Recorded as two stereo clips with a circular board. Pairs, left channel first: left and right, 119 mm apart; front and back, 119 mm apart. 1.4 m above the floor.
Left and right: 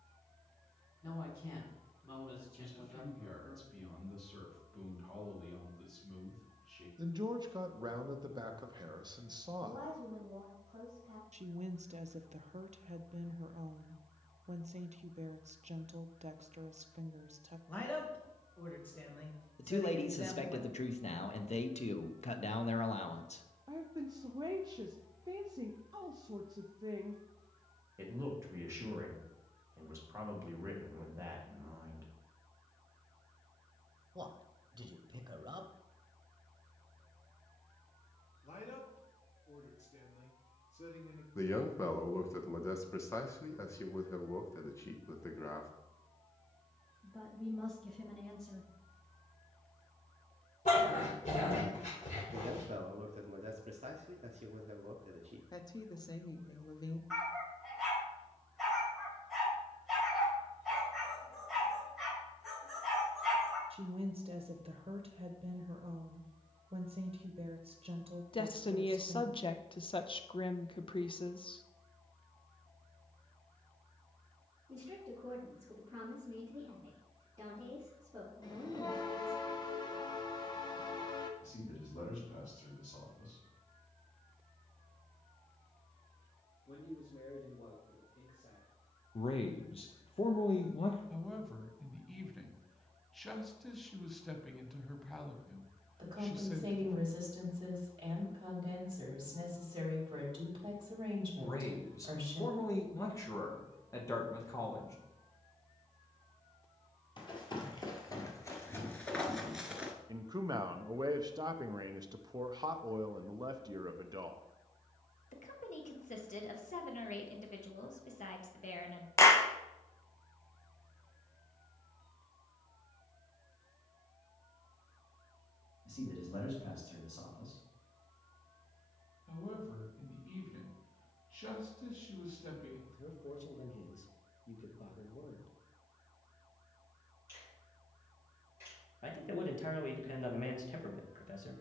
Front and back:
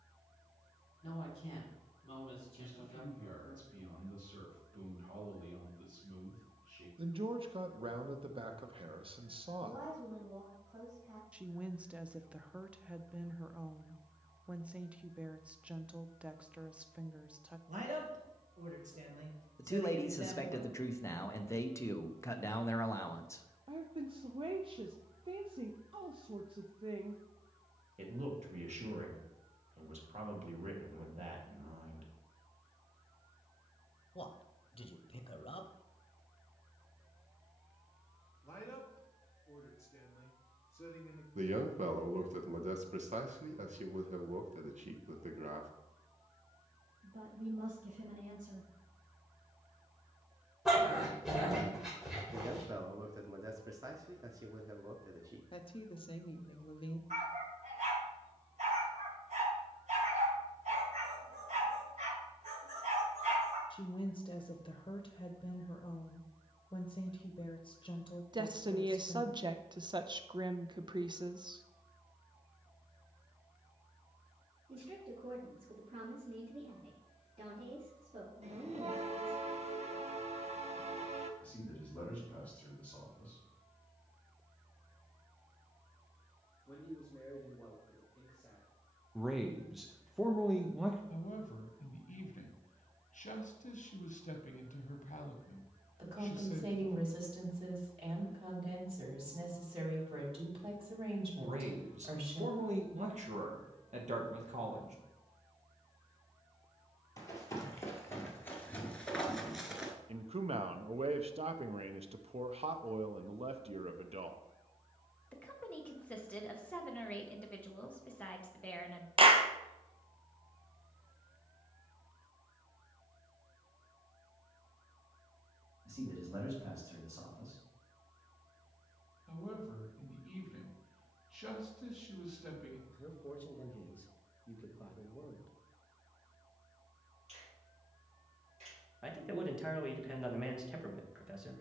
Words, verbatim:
Just a few yards beyond the surf boomed hollowly on the smooth, shaky. Then George got round at the back of Harris and saw The it. wise woman walked close past. She winced as if the hurt had been her own, when Saint Hubert's gentle, dexterous fingers touched. "Line up!" ordered Stanley. The two ladies suspected the truth now, and they, too, cut down their allowance. "I've been so anxious, fancying all sorts of things." It looked reassuring. It was probably written with that in mind. "What? Did you pick her up?" "Line up!" ordered Stanley, sitting in the... The young fellow looked at Modeste precisely as he would have looked at a cheap lithograph. "But we must give him an answer." The young fellow looked at Modeste precisely as he would have looked at a cheap... At tea the same evening, Levine... She winced as if the hurt had been her own, when Saint Hubert's gentle... Destiny is subject to such grim caprices. In strict accordance with the promise made to the epic, Dantes spoke no more. I see that his letters passed through this office. Wendy was married and wealthy, a pink satin. Graves, formerly what? However, in the evening, just as she was stepping into her palanquin, the compensating resistances and condensers necessary for a duplex arrangement Graves, are shown. Formerly lecturer at Dartmouth College. In Kumaun, a way of stopping rain is to pour hot oil in the left ear of a dog. The company consisted of seven or eight individuals besides the Baron and... I see that his letters passed through this office. However, in the evening, just as she was stepping... No forcing than his, you could father word. I think that would entirely depend on a man's temperament, Professor.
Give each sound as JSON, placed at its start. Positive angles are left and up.
{"t": 1.0, "sound": "a man speaking", "azimuth_deg": 40, "distance_m": 3.0}
{"t": 2.5, "sound": "a man speaking", "azimuth_deg": 180, "distance_m": 3.0}
{"t": 7.0, "sound": "a man speaking", "azimuth_deg": -140, "distance_m": 0.7}
{"t": 9.6, "sound": "a woman speaking", "azimuth_deg": -125, "distance_m": 2.5}
{"t": 11.3, "sound": "a woman speaking", "azimuth_deg": -100, "distance_m": 0.5}
{"t": 17.7, "sound": "a man speaking", "azimuth_deg": 165, "distance_m": 1.7}
{"t": 19.6, "sound": "a man speaking", "azimuth_deg": 65, "distance_m": 0.7}
{"t": 23.7, "sound": "a woman speaking", "azimuth_deg": -145, "distance_m": 0.5}
{"t": 28.0, "sound": "a man speaking", "azimuth_deg": -155, "distance_m": 1.6}
{"t": 34.1, "sound": "a man speaking", "azimuth_deg": -35, "distance_m": 0.8}
{"t": 38.4, "sound": "a man speaking", "azimuth_deg": 65, "distance_m": 2.0}
{"t": 41.4, "sound": "a man speaking", "azimuth_deg": 160, "distance_m": 0.9}
{"t": 47.0, "sound": "a woman speaking", "azimuth_deg": 175, "distance_m": 0.9}
{"t": 50.6, "sound": "a dog barking", "azimuth_deg": 95, "distance_m": 2.5}
{"t": 52.3, "sound": "a man speaking", "azimuth_deg": -120, "distance_m": 0.8}
{"t": 55.5, "sound": "a woman speaking", "azimuth_deg": 35, "distance_m": 0.7}
{"t": 57.1, "sound": "a dog barking", "azimuth_deg": 180, "distance_m": 3.0}
{"t": 63.7, "sound": "a woman speaking", "azimuth_deg": -50, "distance_m": 0.7}
{"t": 68.3, "sound": "a woman speaking", "azimuth_deg": 130, "distance_m": 0.6}
{"t": 74.7, "sound": "a woman speaking", "azimuth_deg": -155, "distance_m": 3.0}
{"t": 78.4, "sound": "a bell", "azimuth_deg": 150, "distance_m": 0.8}
{"t": 81.4, "sound": "a man speaking", "azimuth_deg": 80, "distance_m": 3.0}
{"t": 86.7, "sound": "a man speaking", "azimuth_deg": 80, "distance_m": 1.9}
{"t": 89.2, "sound": "a man speaking", "azimuth_deg": 90, "distance_m": 0.5}
{"t": 91.1, "sound": "a woman speaking", "azimuth_deg": 0, "distance_m": 1.0}
{"t": 96.0, "sound": "a woman speaking", "azimuth_deg": -140, "distance_m": 3.5}
{"t": 101.4, "sound": "a man speaking", "azimuth_deg": 155, "distance_m": 1.5}
{"t": 107.2, "sound": "running footsteps", "azimuth_deg": 55, "distance_m": 2.0}
{"t": 110.1, "sound": "a man speaking", "azimuth_deg": -145, "distance_m": 0.6}
{"t": 115.3, "sound": "a woman speaking", "azimuth_deg": 80, "distance_m": 1.1}
{"t": 119.2, "sound": "a clap", "azimuth_deg": 155, "distance_m": 0.6}
{"t": 125.8, "sound": "a man speaking", "azimuth_deg": 115, "distance_m": 3.5}
{"t": 129.3, "sound": "a woman speaking", "azimuth_deg": 95, "distance_m": 3.0}
{"t": 132.9, "sound": "a man speaking", "azimuth_deg": 75, "distance_m": 1.0}
{"t": 137.3, "sound": "a finger snap", "azimuth_deg": -160, "distance_m": 3.5}
{"t": 139.0, "sound": "a man speaking", "azimuth_deg": 95, "distance_m": 1.6}